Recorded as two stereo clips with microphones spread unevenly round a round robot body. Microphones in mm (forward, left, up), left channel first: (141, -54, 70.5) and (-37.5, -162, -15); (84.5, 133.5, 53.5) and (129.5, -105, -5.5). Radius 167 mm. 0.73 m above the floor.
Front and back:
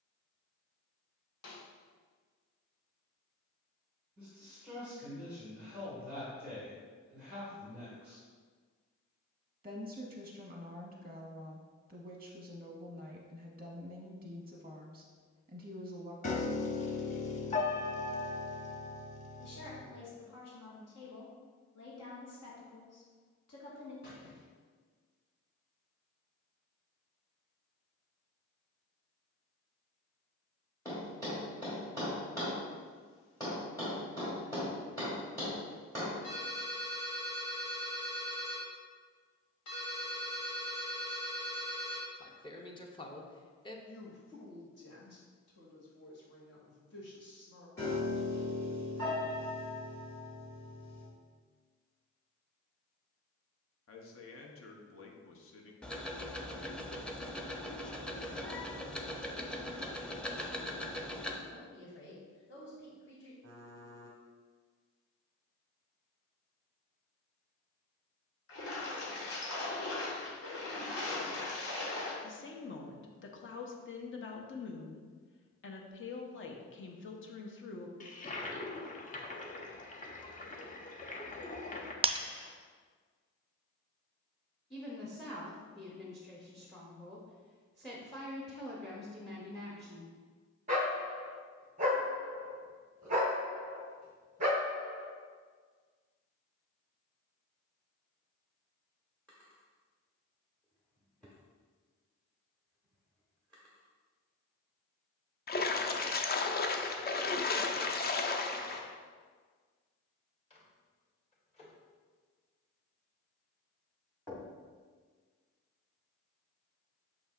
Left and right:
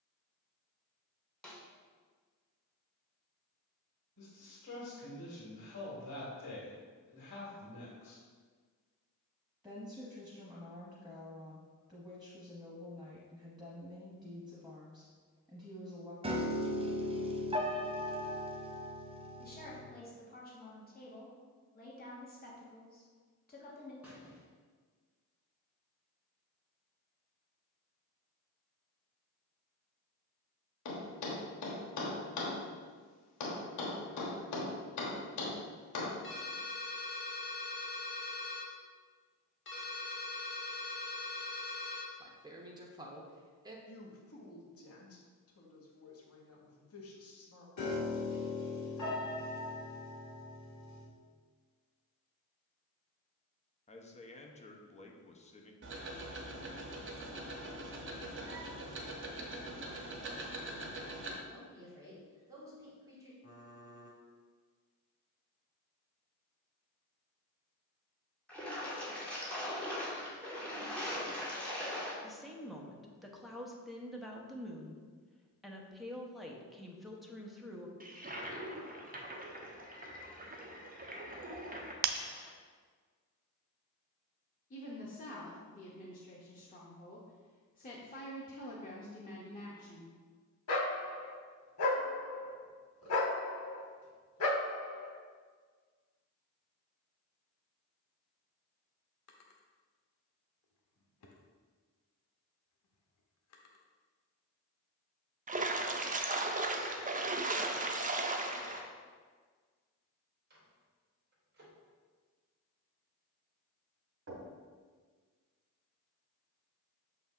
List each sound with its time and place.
1.4 s a snare drum: 10° left, 1.8 m
4.2 s a man speaking: 130° left, 1.9 m
9.6 s a woman speaking: 150° right, 0.7 m
16.2 s a piano: 5° right, 1.0 m
19.4 s a woman speaking: 45° left, 1.6 m
24.0 s a squeak: 10° left, 2 m
30.9 s a thud: 110° left, 1.3 m
36.2 s a ringtone: 60° left, 1.7 m
42.2 s a man speaking: 60° right, 0.8 m
43.9 s a woman speaking: 80° left, 1.5 m
47.8 s a piano: 120° left, 1.7 m
53.9 s a man speaking: 35° left, 0.9 m
55.8 s ticking: 70° right, 0.9 m
61.5 s a woman speaking: 5° right, 2 m
63.4 s typing on a keyboard: 170° left, 0.7 m
68.5 s a splash: 10° left, 1.9 m
72.2 s a woman speaking: 5° right, 1.0 m
78.0 s a toilet flushing: 35° right, 1.1 m
82.0 s breaking glass: 70° right, 0.6 m
84.7 s a woman speaking: 160° left, 0.7 m
90.7 s a dog barking: 135° left, 1.2 m
99.3 s a drawer: 110° left, 0.7 m
105.5 s a splash: 15° right, 0.7 m
110.5 s a microwave: 35° right, 2.5 m
114.3 s knocking: 55° right, 1.9 m